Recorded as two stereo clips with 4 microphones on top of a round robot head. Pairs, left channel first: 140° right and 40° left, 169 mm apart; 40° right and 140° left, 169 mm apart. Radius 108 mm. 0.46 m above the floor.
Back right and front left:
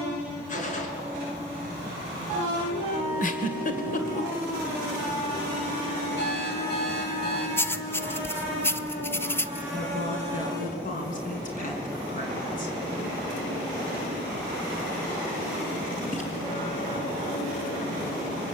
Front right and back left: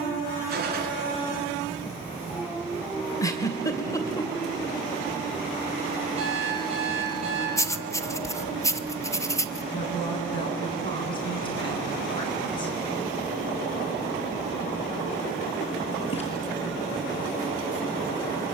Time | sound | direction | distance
0.5 | a gunshot | 175° left | 3.5 m
3.2 | a giggle | 105° right | 2 m
6.2 | an alarm clock | 165° right | 9.5 m
7.6 | writing | 85° right | 1.2 m
9.7 | a woman speaking | 100° right | 5.5 m
16.1 | a splash | 95° right | 5.5 m